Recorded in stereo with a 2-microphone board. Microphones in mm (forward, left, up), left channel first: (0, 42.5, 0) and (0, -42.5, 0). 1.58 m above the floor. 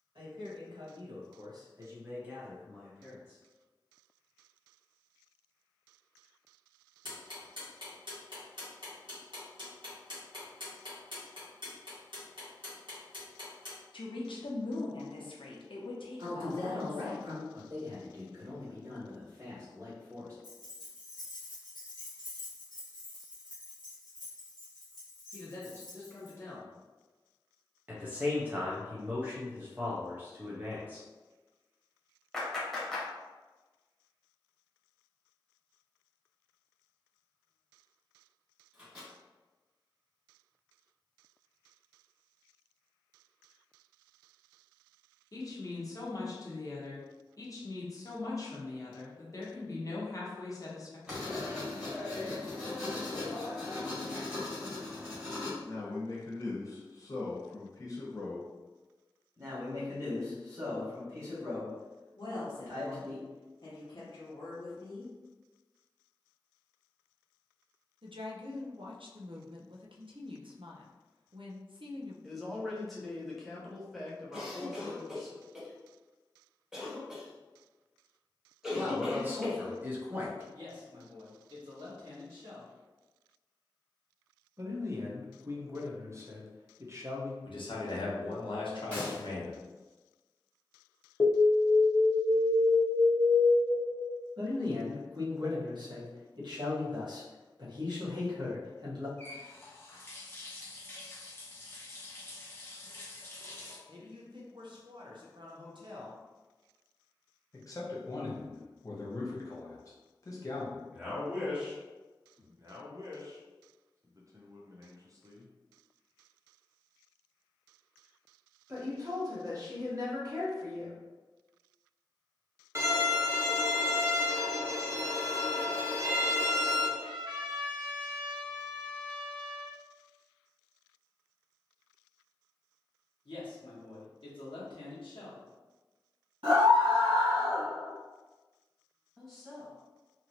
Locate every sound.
0.1 s a man speaking: 65° right (ahead or behind), 1.4 m; by 3.4 s 20° left (ahead or behind), 1.2 m
7.0 s ticking: 65° right (ahead or behind), 1.4 m
13.9 s a woman speaking: 80° left, 0.7 m
16.2 s a woman speaking: 70° right (ahead or behind), 1.6 m
17.5 s a man speaking: 35° right (ahead or behind), 1.3 m
20.4 s keys jangling: 50° right (ahead or behind), 1.2 m
25.3 s a man speaking: 25° left (ahead or behind), 1.1 m
27.9 s a man speaking: 20° right (ahead or behind), 0.5 m
32.3 s a clap: 5° left (ahead or behind), 1.1 m
38.7 s a microwave: 15° right (ahead or behind), 1.5 m
45.3 s a woman speaking: 40° left (ahead or behind), 0.8 m
51.1 s writing: 10° right (ahead or behind), 1.4 m
55.6 s a man speaking: 40° left (ahead or behind), 1.0 m
59.4 s a man speaking: 35° right (ahead or behind), 1.5 m
62.2 s a woman speaking: 65° left (ahead or behind), 0.8 m
68.0 s a woman speaking: 80° right, 0.5 m
72.2 s a man speaking: centre (ahead or behind), 0.9 m
74.3 s a cough: 5° right (ahead or behind), 1.3 m
78.8 s a man speaking: 25° right (ahead or behind), 0.9 m
80.5 s a man speaking: 75° right (ahead or behind), 1.7 m
84.6 s a man speaking: 35° right (ahead or behind), 0.7 m
87.4 s a man speaking: 75° left (ahead or behind), 0.9 m
88.9 s a gunshot: 15° left (ahead or behind), 1.7 m
91.2 s an alarm: 40° left (ahead or behind), 0.8 m
94.4 s a man speaking: 60° right (ahead or behind), 1.1 m
99.2 s a running tap: 30° left (ahead or behind), 0.8 m
103.9 s a man speaking: 65° right (ahead or behind), 0.9 m
107.5 s a man speaking: 40° left (ahead or behind), 0.9 m
110.9 s a man speaking: 15° right (ahead or behind), 1.4 m
112.6 s a man speaking: 40° right (ahead or behind), 0.6 m
118.7 s a woman speaking: 40° right (ahead or behind), 1.2 m
122.8 s a violin: 35° right (ahead or behind), 0.6 m
127.0 s a trumpet: 70° right (ahead or behind), 0.6 m
133.2 s a man speaking: 85° left, 0.8 m
136.4 s a scream: 80° right, 1.9 m
139.2 s a woman speaking: 5° left (ahead or behind), 1.5 m